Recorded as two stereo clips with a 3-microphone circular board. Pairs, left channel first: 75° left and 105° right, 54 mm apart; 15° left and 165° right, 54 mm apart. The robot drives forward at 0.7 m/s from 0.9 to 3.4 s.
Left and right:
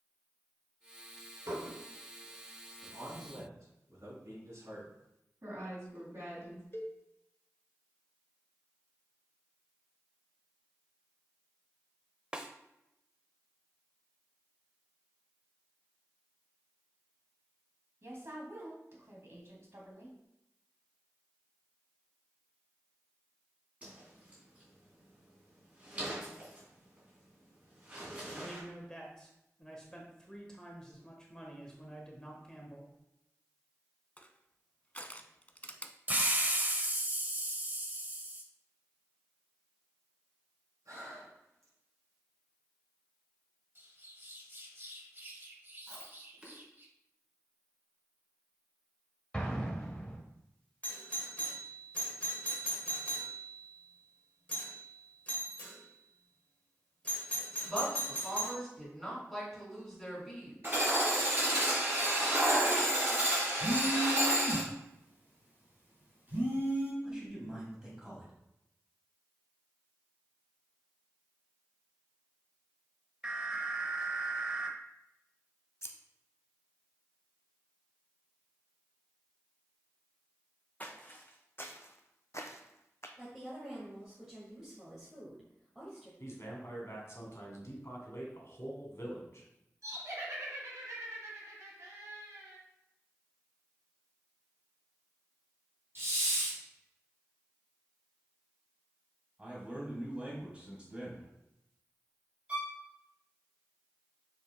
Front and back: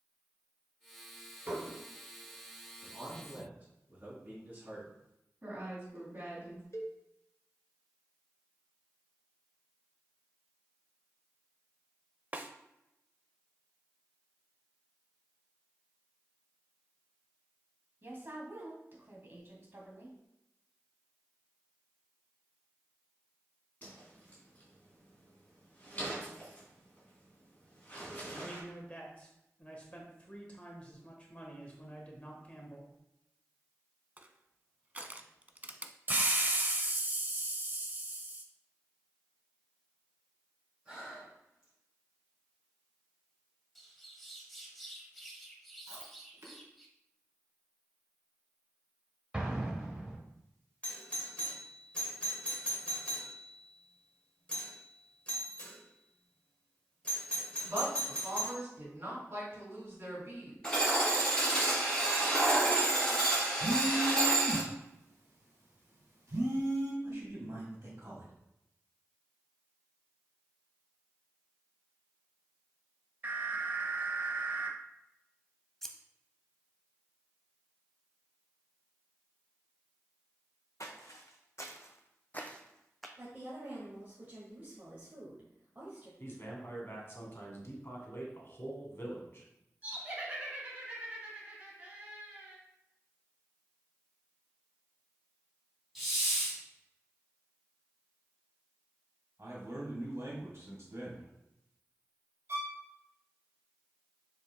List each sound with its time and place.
1.5 s dishes clattering: 105° right, 1.8 m; by 1.8 s 110° right, 1.8 m
2.8 s a man speaking: 100° right, 3.5 m; by 4.9 s 105° right, 3.5 m
5.4 s a woman speaking: 115° right, 3 m
6.7 s a cowbell: 30° left, 0.8 m
12.3 s a snare drum: 165° right, 0.6 m
18.0 s a woman speaking: 130° right, 1.9 m
23.8 s a whoosh: 45° right, 3 m
28.3 s a man speaking: 10° left, 1.1 m
34.2 s crushing: 135° left, 0.5 m
36.1 s a hiss: 140° right, 0.8 m
40.9 s breathing: 90° right, 3.5 m
43.8 s a bird: 70° right, 1.0 m
45.9 s chewing: straight behind, 3 m
49.3 s an explosion: 140° left, 1.5 m
50.8 s a doorbell: 50° left, 1.5 m
57.6 s a woman speaking: 165° left, 3 m
60.6 s hammering: 65° right, 3.5 m
63.6 s a phone buzzing: 160° right, 3 m
67.0 s a man speaking: straight behind, 2.5 m
73.2 s an alarm: 175° right, 0.9 m
75.8 s scissors: 95° left, 0.8 m
80.8 s footsteps: 10° left, 1.3 m; by 83.1 s 105° left, 0.9 m
83.2 s a woman speaking: 170° left, 1.8 m
86.2 s a man speaking: 50° left, 2 m
89.8 s laughter: 105° right, 3.5 m
96.0 s a hiss: 80° right, 3 m
99.4 s a man speaking: 170° right, 2 m
102.5 s a violin: 170° right, 1.7 m